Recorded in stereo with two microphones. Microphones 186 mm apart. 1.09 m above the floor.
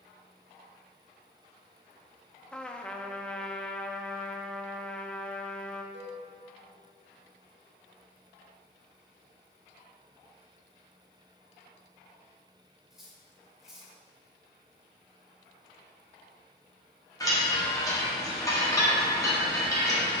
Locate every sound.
2.5 s a trumpet: 5° left (ahead or behind), 0.5 m
5.9 s a cowbell: 75° right (ahead or behind), 1.3 m
12.9 s cutlery clinking: centre (ahead or behind), 2 m
17.2 s a chime: 20° left (ahead or behind), 1.7 m